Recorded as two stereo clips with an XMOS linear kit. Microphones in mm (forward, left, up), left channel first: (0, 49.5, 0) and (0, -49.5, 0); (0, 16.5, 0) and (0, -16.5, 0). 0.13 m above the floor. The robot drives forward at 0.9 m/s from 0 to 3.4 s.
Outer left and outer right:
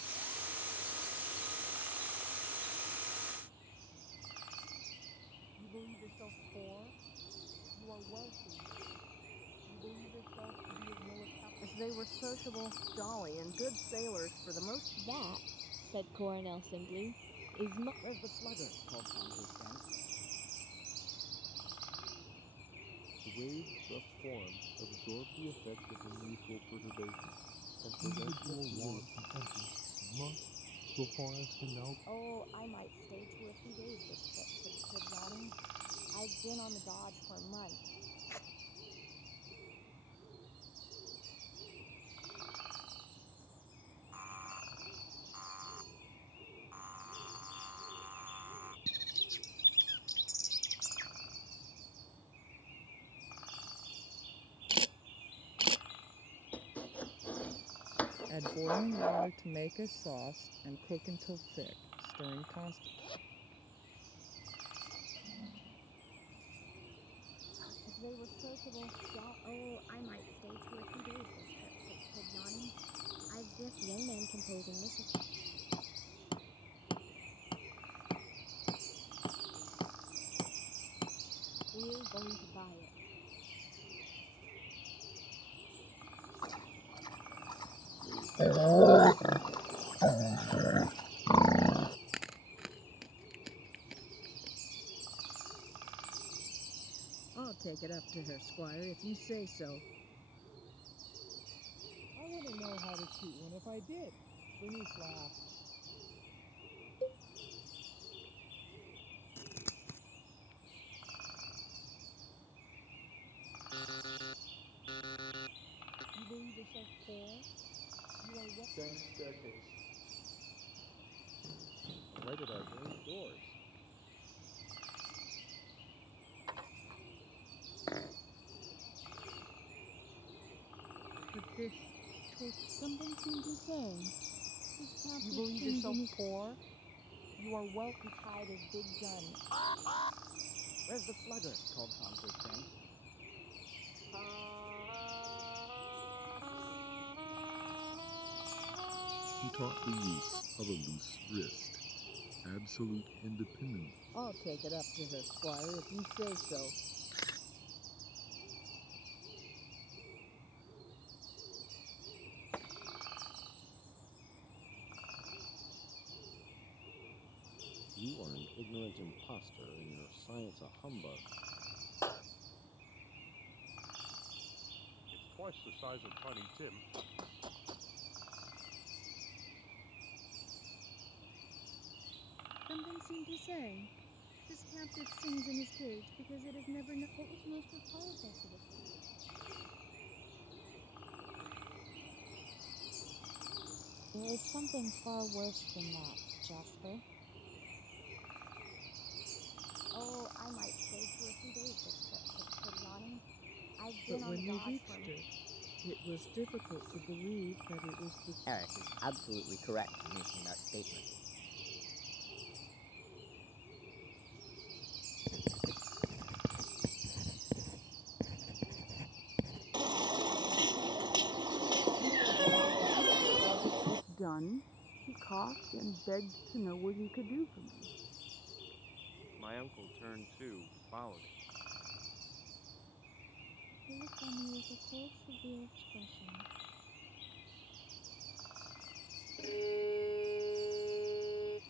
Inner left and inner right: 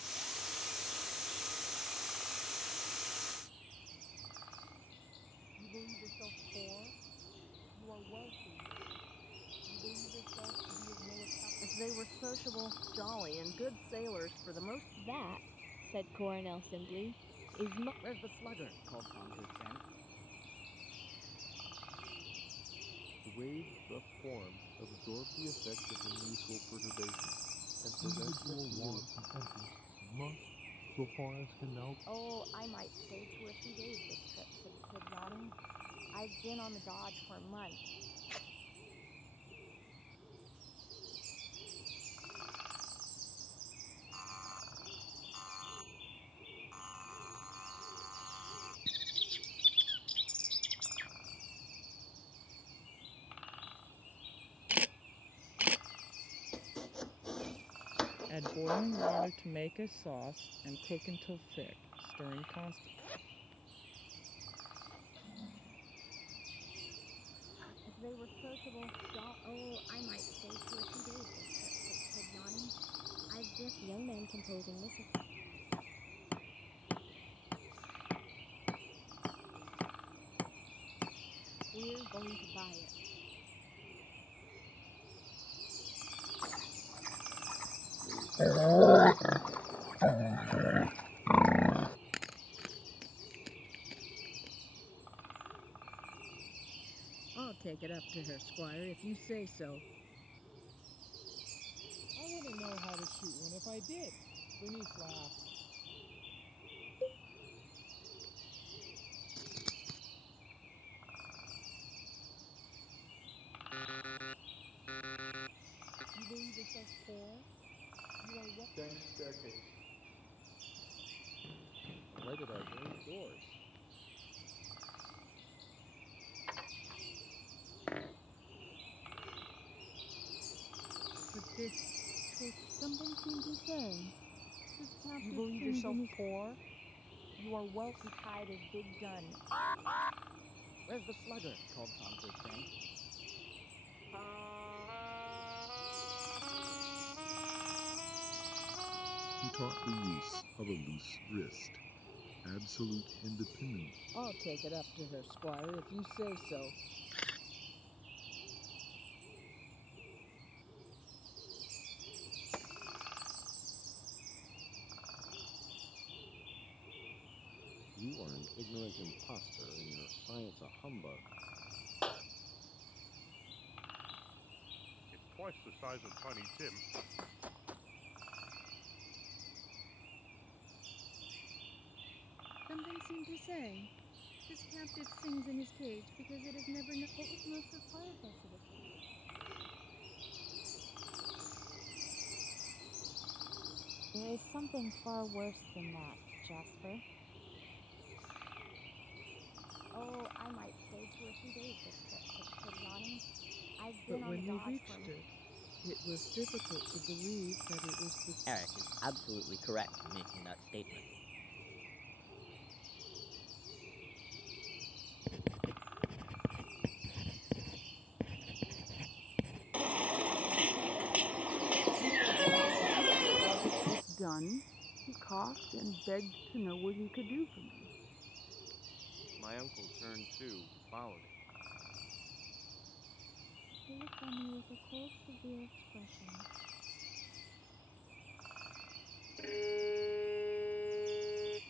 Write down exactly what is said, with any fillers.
You believe yourself poor? You are wealthy. You believe yourself to be of no account. If they were sociable, jolly, and good sailors for the most... That, said Coronel simply, is not... Where's the sluggard? Called Tom to his friend. The waves thus formed absorb the effects of the mutual perturbation and prevent individual want and emptiness must, so far as can now... Oh, I might say two or three days, Bigfoot, said the kid, yawning. I've been on the dodge for a month. Add boiling water to make a sauce and cook until thick, stirring constantly. If they were sociable, jolly... Oh, I might stay two or three days, Bigfoot, said the kid, yawning. I've been... The young man composing this... We're going to buy it. I'll take it up to her, Squire, if you say so. I wouldn't know how to shoot one if I did. Bernice laughed. You believe yourself poor? You are what? Dank staircase. Lighted our very doors. But this torch, something seems to be saying. This captive you believe yourself his... poor? You are wealthy, tied his big gun. Where's the sluggard? Called Tom to his friend. He taught the use of a loose wrist. Absolute independence. I'll take it up to her, Squire, if you say so. You are an ignorant impostor, and your science a humbug. It's twice the size of Tiny Tim. Something seemed to say. This captive sings in his cage because it has never known what was most required by citizens. There is something far worse than that, Jasper. Oh, I might stay two or three days, Bigfoot, said the kid, yawning. I've been on the dodge. But when we reached it, it was difficult to believe that it was the... Eric is absolutely correct in making that statement. Done, he coughed and begged to know what he could do for me. My uncle turned too and followed him. He looked on me with a cold, severe expression.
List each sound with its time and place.
5.6 s a woman speaking: 15° right (ahead or behind)
11.6 s a woman speaking: 30° left (ahead or behind)
15.0 s a woman speaking: 50° right (ahead or behind)
18.0 s a man speaking: 80° left
23.2 s a man speaking: 70° left (ahead or behind)
28.0 s a man speaking: 60° right (ahead or behind)
32.1 s a woman speaking: 75° left (ahead or behind)
38.3 s tearing paper: 25° left (ahead or behind)
44.1 s a doorbell: 20° right (ahead or behind)
48.9 s a bird: 35° left (ahead or behind)
54.7 s a camera shutter: 60° right (ahead or behind)
56.5 s chopping: 15° left (ahead or behind)
58.3 s a woman speaking: 35° right (ahead or behind)
63.0 s a zipper: 55° left (ahead or behind)
65.2 s a toilet flushing: 45° right (ahead or behind)
67.8 s a woman speaking: 70° left (ahead or behind)
69.4 s a woman speaking: 20° left (ahead or behind)
73.8 s a woman speaking: 70° right (ahead or behind)
75.1 s hammering: 55° left (ahead or behind)
81.7 s a woman speaking: 60° left (ahead or behind)
86.4 s chewing: 45° left (ahead or behind)
92.1 s chewing: 5° right (ahead or behind)
97.3 s a woman speaking: 40° left (ahead or behind)
102.2 s a woman speaking: 30° right (ahead or behind)
107.0 s a cowbell: 65° left (ahead or behind)
109.4 s scissors: 25° left (ahead or behind)
113.7 s an alarm clock: 50° left (ahead or behind)
116.2 s a woman speaking: 50° left (ahead or behind)
118.8 s footsteps: 45° right (ahead or behind); by 123.0 s 40° right (ahead or behind)
122.1 s a man speaking: 10° left (ahead or behind)
126.5 s dishes clattering: 45° right (ahead or behind)
127.9 s a dropped coin: 35° left (ahead or behind)
131.3 s a woman speaking: 10° left (ahead or behind)
132.8 s a woman speaking: 60° left (ahead or behind)
135.2 s a woman speaking: 10° right (ahead or behind)
138.0 s a woman speaking: 65° right (ahead or behind)
139.5 s an alarm: 65° left (ahead or behind)
140.9 s a man speaking: 25° left (ahead or behind)
144.1 s a trumpet: 50° right (ahead or behind)
149.4 s a man speaking: 10° left (ahead or behind)
154.1 s a woman speaking: 20° left (ahead or behind)
157.1 s a camera shutter: 40° left (ahead or behind)
162.5 s a gunshot: 15° left (ahead or behind)
168.0 s a man speaking: 45° left (ahead or behind)
172.0 s a clap: 30° left (ahead or behind)
175.1 s a man speaking: 55° right (ahead or behind)
176.9 s running footsteps: 55° right (ahead or behind)
182.7 s a woman speaking: 30° left (ahead or behind)
187.2 s a woman speaking: 70° right (ahead or behind)
194.1 s a woman speaking: 65° right (ahead or behind)
199.9 s a woman speaking: 25° left (ahead or behind)
204.1 s a woman speaking: 35° left (ahead or behind)
208.5 s a man speaking: 35° left (ahead or behind)
215.3 s writing: 35° right (ahead or behind)
219.7 s a baby crying: 45° right (ahead or behind)
223.9 s a woman speaking: 35° left (ahead or behind)
229.4 s a man speaking: centre (ahead or behind)
233.9 s a woman speaking: 65° right (ahead or behind)
239.4 s a violin: 60° left (ahead or behind)